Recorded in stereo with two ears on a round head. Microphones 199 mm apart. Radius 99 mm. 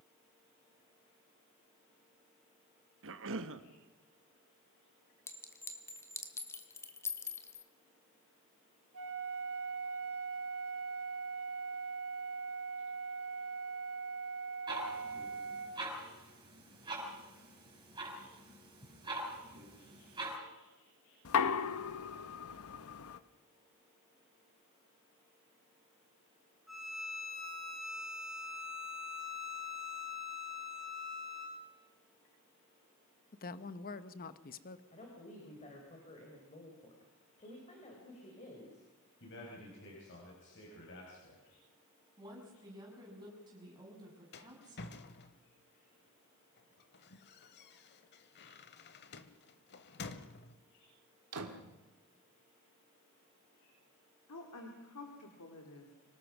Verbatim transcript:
That one word was not to be spoken. I don't believe we better put her in a mole corner. Till we find out who she is. Humanity takes on its sacred aspect. Once the younger look to the older for counsel. How uncomfortable it is.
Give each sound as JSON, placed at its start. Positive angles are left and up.
{"t": 3.0, "sound": "a cough", "side_deg": -65, "distance_m": 1.4}
{"t": 5.3, "sound": "a clink", "side_deg": 10, "distance_m": 1.2}
{"t": 8.9, "sound": "a flute", "side_deg": -75, "distance_m": 5.0}
{"t": 14.7, "sound": "ticking", "side_deg": -20, "distance_m": 6.0}
{"t": 21.2, "sound": "knocking", "side_deg": 70, "distance_m": 0.9}
{"t": 26.7, "sound": "a violin", "side_deg": 0, "distance_m": 6.0}
{"t": 33.3, "sound": "a woman speaking", "side_deg": 40, "distance_m": 1.0}
{"t": 34.9, "sound": "a woman speaking", "side_deg": 30, "distance_m": 4.5}
{"t": 39.2, "sound": "a man speaking", "side_deg": 60, "distance_m": 5.0}
{"t": 42.2, "sound": "a woman speaking", "side_deg": -20, "distance_m": 7.0}
{"t": 44.3, "sound": "a rattle", "side_deg": 50, "distance_m": 1.1}
{"t": 51.3, "sound": "a door slam", "side_deg": -75, "distance_m": 2.0}
{"t": 54.3, "sound": "a woman speaking", "side_deg": 80, "distance_m": 3.0}